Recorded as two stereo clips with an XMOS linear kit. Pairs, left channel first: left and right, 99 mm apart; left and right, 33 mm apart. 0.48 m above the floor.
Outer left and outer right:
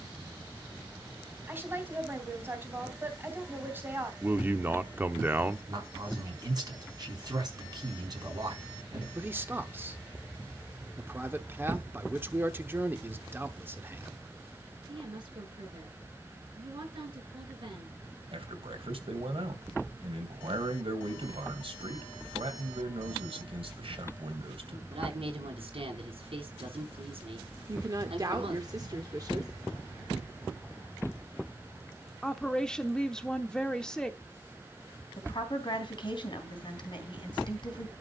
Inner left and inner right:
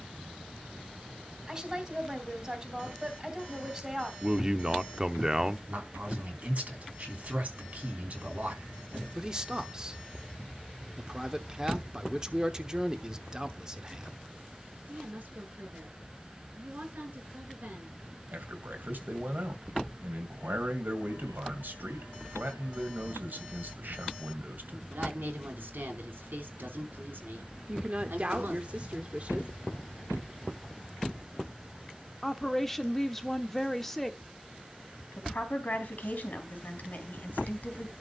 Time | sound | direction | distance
1.5 | a woman speaking | 20° right (ahead or behind) | 3 m
4.2 | a man speaking | 20° right (ahead or behind) | 0.7 m
5.7 | a man speaking | 45° right (ahead or behind) | 4.5 m
9.1 | a man speaking | 20° right (ahead or behind) | 1.0 m
14.9 | a woman speaking | 50° right (ahead or behind) | 6.5 m
18.3 | a man speaking | 65° right (ahead or behind) | 2.5 m
24.9 | a woman speaking | 70° right (ahead or behind) | 4 m
27.7 | a woman speaking | 40° right (ahead or behind) | 0.8 m
32.2 | a woman speaking | 10° left (ahead or behind) | 0.8 m
35.2 | a woman speaking | 55° left (ahead or behind) | 3 m